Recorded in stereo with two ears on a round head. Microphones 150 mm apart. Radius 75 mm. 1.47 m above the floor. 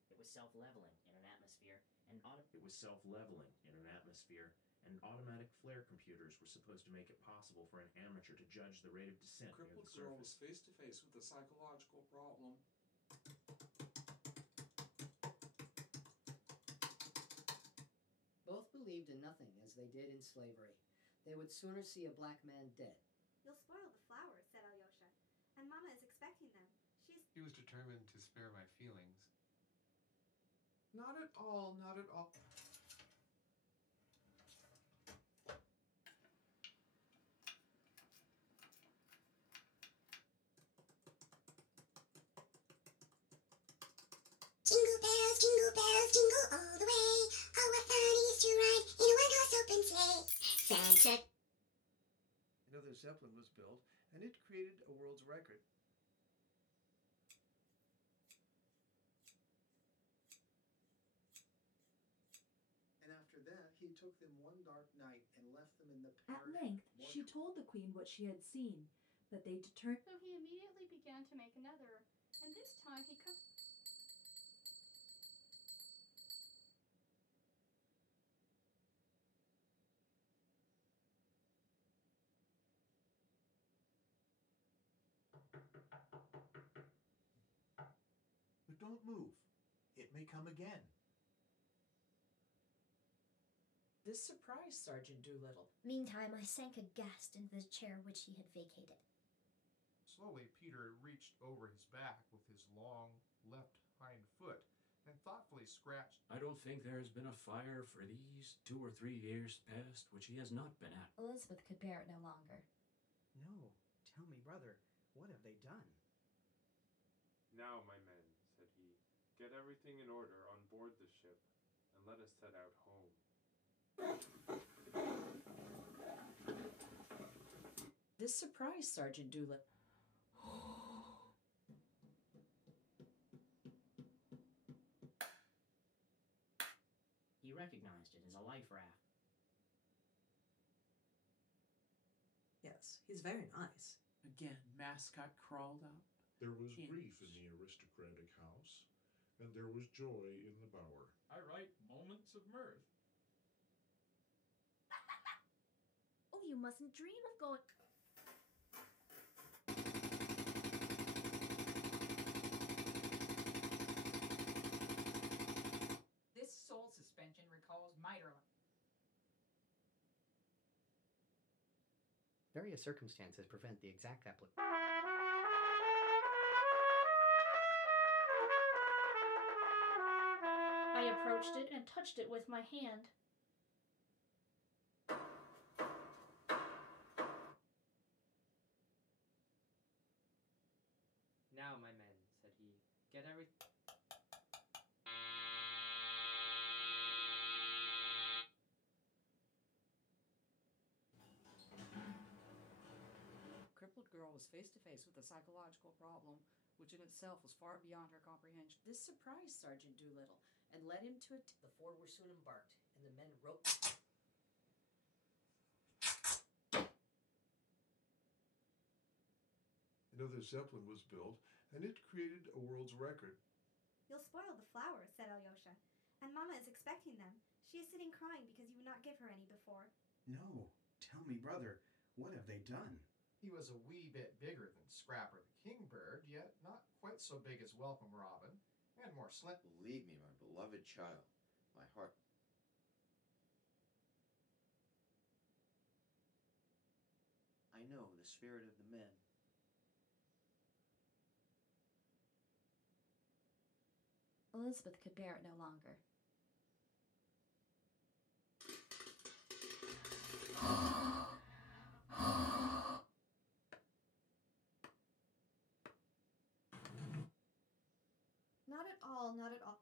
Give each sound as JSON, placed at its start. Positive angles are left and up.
{"t": 0.1, "sound": "a man speaking", "side_deg": 65, "distance_m": 1.3}
{"t": 2.5, "sound": "a man speaking", "side_deg": 60, "distance_m": 0.9}
{"t": 9.5, "sound": "a woman speaking", "side_deg": 25, "distance_m": 1.4}
{"t": 13.1, "sound": "typing on a keyboard", "side_deg": 75, "distance_m": 2.0}
{"t": 18.4, "sound": "a man speaking", "side_deg": 60, "distance_m": 1.1}
{"t": 23.4, "sound": "a woman speaking", "side_deg": 70, "distance_m": 1.2}
{"t": 27.4, "sound": "a man speaking", "side_deg": 60, "distance_m": 1.3}
{"t": 30.9, "sound": "a woman speaking", "side_deg": 60, "distance_m": 1.4}
{"t": 32.3, "sound": "a drawer", "side_deg": 40, "distance_m": 1.4}
{"t": 36.1, "sound": "chopping", "side_deg": 55, "distance_m": 0.7}
{"t": 40.6, "sound": "typing on a keyboard", "side_deg": -20, "distance_m": 1.1}
{"t": 44.6, "sound": "singing", "side_deg": 60, "distance_m": 1.1}
{"t": 50.3, "sound": "keys jangling", "side_deg": 5, "distance_m": 0.6}
{"t": 52.7, "sound": "a man speaking", "side_deg": -65, "distance_m": 0.7}
{"t": 57.3, "sound": "scissors", "side_deg": -60, "distance_m": 1.2}
{"t": 63.0, "sound": "a man speaking", "side_deg": 75, "distance_m": 1.5}
{"t": 66.3, "sound": "a woman speaking", "side_deg": 65, "distance_m": 1.2}
{"t": 70.1, "sound": "a woman speaking", "side_deg": 15, "distance_m": 1.4}
{"t": 72.3, "sound": "a bell", "side_deg": -30, "distance_m": 0.8}
{"t": 85.3, "sound": "knocking", "side_deg": 75, "distance_m": 2.0}
{"t": 88.7, "sound": "a man speaking", "side_deg": 40, "distance_m": 0.9}
{"t": 94.0, "sound": "a woman speaking", "side_deg": 50, "distance_m": 1.4}
{"t": 95.8, "sound": "a woman speaking", "side_deg": 60, "distance_m": 0.8}
{"t": 100.1, "sound": "a man speaking", "side_deg": 15, "distance_m": 1.3}
{"t": 106.3, "sound": "a man speaking", "side_deg": 70, "distance_m": 1.1}
{"t": 111.2, "sound": "a woman speaking", "side_deg": 25, "distance_m": 1.2}
{"t": 113.3, "sound": "a man speaking", "side_deg": 5, "distance_m": 0.6}
{"t": 117.5, "sound": "a man speaking", "side_deg": -10, "distance_m": 0.9}
{"t": 124.0, "sound": "a cat meowing", "side_deg": -10, "distance_m": 0.9}
{"t": 128.2, "sound": "a woman speaking", "side_deg": 45, "distance_m": 0.7}
{"t": 129.7, "sound": "breathing", "side_deg": 30, "distance_m": 1.1}
{"t": 131.7, "sound": "footsteps", "side_deg": 35, "distance_m": 1.9}
{"t": 135.2, "sound": "a clap", "side_deg": -75, "distance_m": 0.7}
{"t": 137.4, "sound": "a man speaking", "side_deg": 30, "distance_m": 1.1}
{"t": 142.6, "sound": "a woman speaking", "side_deg": 50, "distance_m": 1.1}
{"t": 144.2, "sound": "a woman speaking", "side_deg": 15, "distance_m": 0.9}
{"t": 146.4, "sound": "a man speaking", "side_deg": 55, "distance_m": 1.4}
{"t": 151.3, "sound": "a man speaking", "side_deg": 65, "distance_m": 1.7}
{"t": 154.9, "sound": "laughter", "side_deg": 50, "distance_m": 1.2}
{"t": 156.3, "sound": "a woman speaking", "side_deg": 60, "distance_m": 0.6}
{"t": 157.7, "sound": "a squeak", "side_deg": 30, "distance_m": 1.2}
{"t": 159.7, "sound": "a drill", "side_deg": 15, "distance_m": 1.7}
{"t": 166.3, "sound": "a woman speaking", "side_deg": 20, "distance_m": 1.8}
{"t": 172.5, "sound": "a man speaking", "side_deg": -10, "distance_m": 0.5}
{"t": 174.6, "sound": "a trumpet", "side_deg": -15, "distance_m": 0.5}
{"t": 180.9, "sound": "a woman speaking", "side_deg": 40, "distance_m": 1.4}
{"t": 185.1, "sound": "hammering", "side_deg": 65, "distance_m": 1.6}
{"t": 191.5, "sound": "a man speaking", "side_deg": -30, "distance_m": 0.7}
{"t": 193.6, "sound": "cutlery clinking", "side_deg": 20, "distance_m": 0.8}
{"t": 195.1, "sound": "a buzzer", "side_deg": -5, "distance_m": 1.0}
{"t": 201.1, "sound": "a sliding door", "side_deg": 45, "distance_m": 0.8}
{"t": 203.8, "sound": "a woman speaking", "side_deg": 10, "distance_m": 0.6}
{"t": 208.8, "sound": "a woman speaking", "side_deg": 70, "distance_m": 0.9}
{"t": 211.6, "sound": "a man speaking", "side_deg": 35, "distance_m": 1.6}
{"t": 213.6, "sound": "tearing paper", "side_deg": 5, "distance_m": 1.6}
{"t": 216.7, "sound": "a door slam", "side_deg": 30, "distance_m": 1.2}
{"t": 220.1, "sound": "a man speaking", "side_deg": 40, "distance_m": 1.0}
{"t": 224.1, "sound": "a woman speaking", "side_deg": 45, "distance_m": 0.9}
{"t": 230.3, "sound": "a man speaking", "side_deg": -60, "distance_m": 0.9}
{"t": 233.4, "sound": "a man speaking", "side_deg": 15, "distance_m": 1.8}
{"t": 239.6, "sound": "a man speaking", "side_deg": 0, "distance_m": 1.0}
{"t": 247.7, "sound": "a man speaking", "side_deg": -5, "distance_m": 0.8}
{"t": 254.5, "sound": "a woman speaking", "side_deg": 5, "distance_m": 0.6}
{"t": 258.6, "sound": "a pop", "side_deg": 10, "distance_m": 1.3}
{"t": 259.9, "sound": "breathing", "side_deg": 5, "distance_m": 1.8}
{"t": 263.7, "sound": "chopping", "side_deg": 60, "distance_m": 0.6}
{"t": 266.7, "sound": "a drawer", "side_deg": 15, "distance_m": 0.5}
{"t": 268.7, "sound": "a woman speaking", "side_deg": 25, "distance_m": 0.9}